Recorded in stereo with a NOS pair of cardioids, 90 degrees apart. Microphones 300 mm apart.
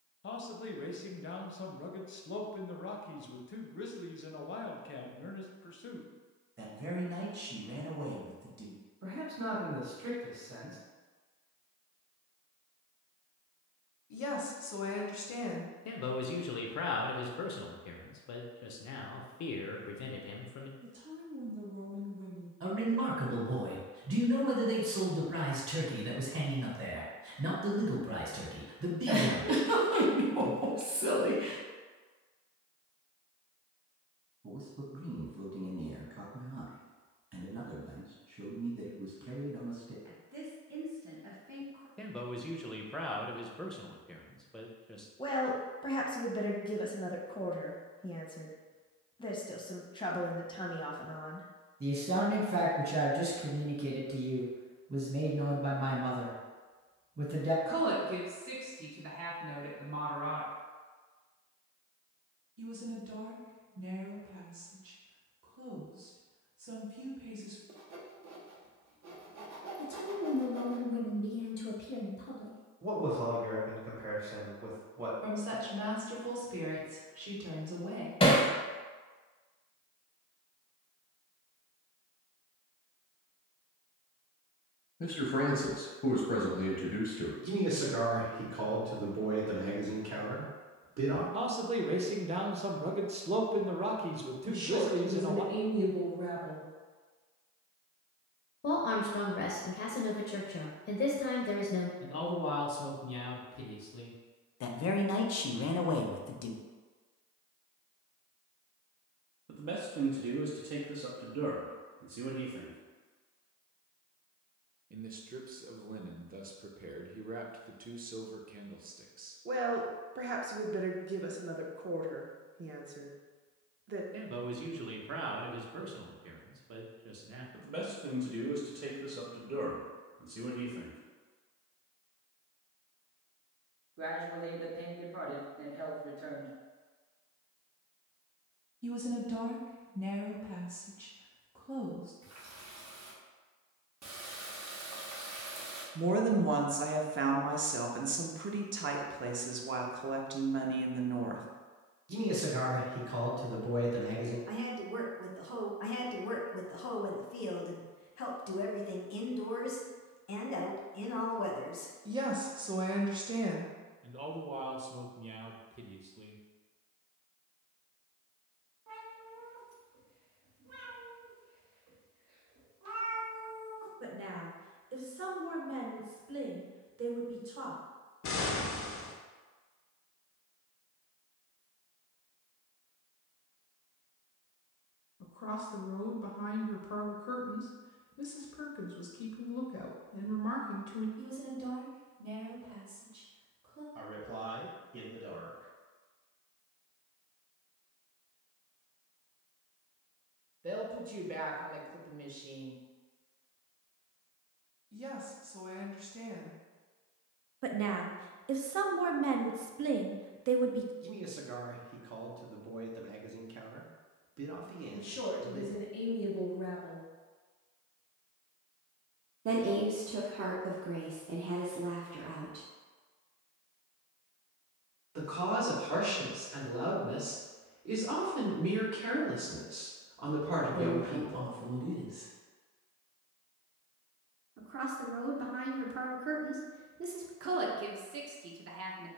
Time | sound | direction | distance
0.2 | a man speaking | 40° left | 0.6 m
6.6 | a man speaking | 35° right | 1.0 m
9.0 | a man speaking | 50° right | 1.1 m
14.1 | a woman speaking | 65° left | 0.7 m
15.8 | a man speaking | 70° left | 0.5 m
20.8 | a woman speaking | 40° right | 1.2 m
22.6 | a man speaking | 45° right | 1.2 m
29.1 | a giggle | 20° right | 0.8 m
34.4 | a man speaking | 35° right | 1.2 m
40.0 | a woman speaking | 30° right | 1.0 m
42.0 | a man speaking | straight ahead | 0.5 m
45.2 | a woman speaking | 15° left | 0.6 m
51.8 | a man speaking | 35° right | 1.3 m
57.6 | a woman speaking | 30° right | 1.0 m
62.6 | a woman speaking | 50° right | 1.1 m
67.7 | sawing | 70° right | 0.7 m
69.8 | a woman speaking | 40° left | 0.6 m
72.8 | a man speaking | 35° right | 0.9 m
75.2 | a woman speaking | 55° right | 1.0 m
78.2 | hammering | 15° left | 0.6 m
85.0 | a man speaking | 30° left | 0.6 m
87.4 | a man speaking | 60° right | 0.9 m
91.3 | a man speaking | 20° right | 0.5 m
94.4 | a woman speaking | 35° right | 1.1 m
98.6 | a woman speaking | 40° left | 0.5 m
102.0 | a man speaking | 60° left | 0.8 m
104.6 | a man speaking | 55° left | 0.5 m
109.5 | a man speaking | 65° right | 0.6 m
114.9 | a man speaking | 30° right | 0.5 m
119.5 | a woman speaking | 40° right | 0.6 m
124.1 | a man speaking | 50° right | 0.7 m
127.5 | a man speaking | 30° right | 0.7 m
134.0 | a man speaking | 65° right | 0.9 m
138.8 | a woman speaking | 10° right | 0.7 m
142.2 | a running tap | 70° right | 0.9 m
145.9 | a woman speaking | 40° right | 0.6 m
152.1 | a man speaking | 55° right | 1.1 m
154.5 | a woman speaking | 50° right | 0.8 m
155.8 | a woman speaking | 60° left | 0.7 m
162.1 | a woman speaking | 15° right | 0.7 m
164.0 | a man speaking | 25° right | 0.6 m
168.9 | a cat meowing | 70° right | 1.0 m
174.0 | a woman speaking | 45° right | 1.0 m
178.2 | an explosion | 50° left | 0.5 m
185.2 | a woman speaking | 50° left | 0.6 m
191.2 | a woman speaking | 70° right | 1.1 m
193.9 | a man speaking | 45° right | 1.1 m
200.6 | a woman speaking | 30° right | 0.7 m
204.9 | a woman speaking | 20° right | 0.8 m
207.6 | a woman speaking | 65° right | 0.5 m
211.0 | a man speaking | 65° right | 0.7 m
214.9 | a woman speaking | 60° left | 0.7 m
219.4 | a woman speaking | 45° right | 0.6 m
225.2 | a woman speaking | 60° right | 0.9 m
230.7 | a woman speaking | 25° right | 0.7 m
234.6 | a woman speaking | 50° right | 0.8 m
237.4 | a woman speaking | 50° right | 0.7 m